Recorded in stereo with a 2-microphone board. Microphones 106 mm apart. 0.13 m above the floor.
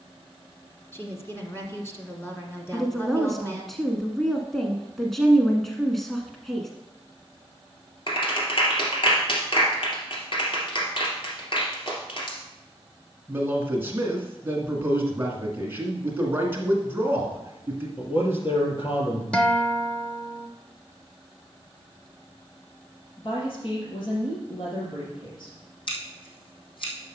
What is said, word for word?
She has given refuge to her lover, no doubt. And it's a lower stuff, too, the real thing, the genuine, true, soft pace. Melancthon Smith then proposed ratification with the right to withdraw. If the, but what is there in common? By his feet was a neat leather briefcase.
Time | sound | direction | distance
0.9 | a woman speaking | 25° left (ahead or behind) | 1.3 m
2.7 | a woman speaking | centre (ahead or behind) | 1.1 m
8.1 | a clap | 55° left (ahead or behind) | 2.5 m
13.3 | a man speaking | 20° right (ahead or behind) | 1.4 m
18.0 | a man speaking | 60° left (ahead or behind) | 2.5 m
19.3 | a guitar | 10° left (ahead or behind) | 1.0 m
23.2 | a woman speaking | 60° left (ahead or behind) | 4 m
25.9 | scissors | 55° left (ahead or behind) | 2.5 m